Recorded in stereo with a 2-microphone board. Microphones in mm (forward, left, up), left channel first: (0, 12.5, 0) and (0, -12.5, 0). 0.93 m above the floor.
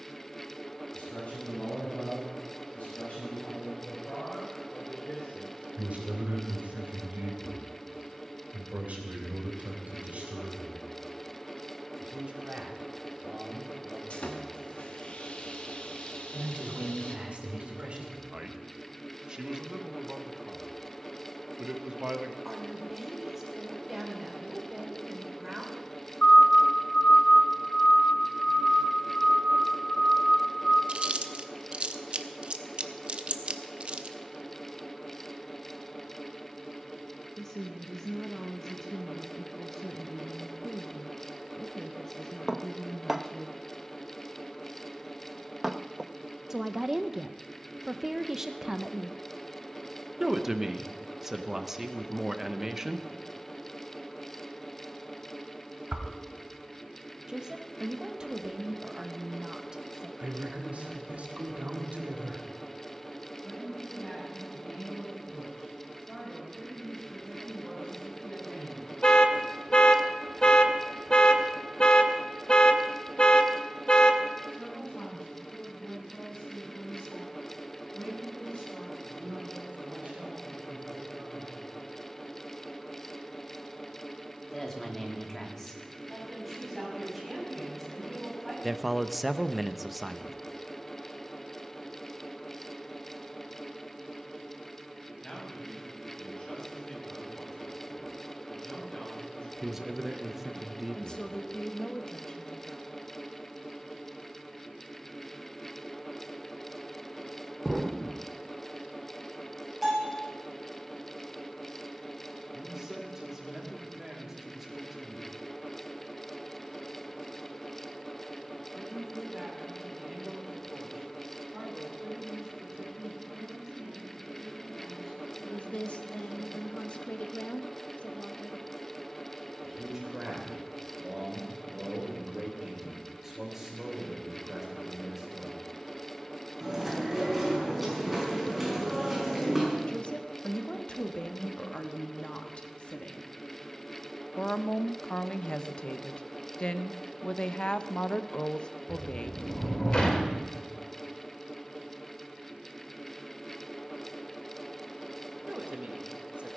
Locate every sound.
0.9 s a man speaking: 75° left (ahead or behind), 6 m; by 3.7 s 70° left (ahead or behind), 8 m
3.8 s a man speaking: 40° left (ahead or behind), 3.5 m
5.8 s a man speaking: 65° right (ahead or behind), 3.5 m
12.0 s a man speaking: 55° right (ahead or behind), 2.5 m
14.1 s sawing: 60° left (ahead or behind), 1.5 m
16.3 s a man speaking: 50° right (ahead or behind), 3 m
18.1 s a man speaking: 35° right (ahead or behind), 1.3 m
22.4 s a woman speaking: 15° right (ahead or behind), 3 m
26.2 s a siren: 55° left (ahead or behind), 2 m; by 30.8 s 65° left (ahead or behind), 8.5 m
30.9 s chewing: 50° right (ahead or behind), 0.7 m
37.4 s a woman speaking: 15° left (ahead or behind), 0.8 m
42.5 s dishes clattering: 15° right (ahead or behind), 0.5 m
46.5 s a woman speaking: 20° right (ahead or behind), 0.6 m
50.2 s a woman speaking: 20° right (ahead or behind), 0.8 m
55.9 s a whoosh: 40° right (ahead or behind), 1.4 m
57.3 s a woman speaking: 30° right (ahead or behind), 1.1 m
60.2 s a woman speaking: 70° right (ahead or behind), 1.9 m
63.4 s a man speaking: 50° left (ahead or behind), 7 m
69.0 s an alarm: 40° left (ahead or behind), 1.0 m
74.5 s a woman speaking: 45° left (ahead or behind), 7.5 m
79.0 s a man speaking: 80° right, 5.5 m
84.5 s a woman speaking: 20° left (ahead or behind), 2.5 m
86.0 s a woman speaking: 10° left (ahead or behind), 7 m
88.6 s a man speaking: 5° right (ahead or behind), 0.6 m
95.2 s a man speaking: 40° left (ahead or behind), 5 m
99.6 s a man speaking: 15° right (ahead or behind), 0.7 m
101.0 s a woman speaking: 30° left (ahead or behind), 1.2 m
107.7 s an explosion: 10° right (ahead or behind), 0.6 m
109.8 s a bell: centre (ahead or behind), 5 m
112.5 s a man speaking: 15° right (ahead or behind), 2.5 m
118.7 s a man speaking: 20° right (ahead or behind), 3.5 m
123.2 s a woman speaking: 15° left (ahead or behind), 7.5 m
125.5 s a woman speaking: 50° left (ahead or behind), 1.0 m
129.6 s a man speaking: 10° right (ahead or behind), 4.5 m
136.6 s chewing: centre (ahead or behind), 5.5 m
139.9 s a woman speaking: 45° left (ahead or behind), 1.1 m
144.4 s a woman speaking: 40° left (ahead or behind), 0.6 m
148.9 s a sliding door: 40° left (ahead or behind), 1.8 m
155.5 s a woman speaking: 55° right (ahead or behind), 1.4 m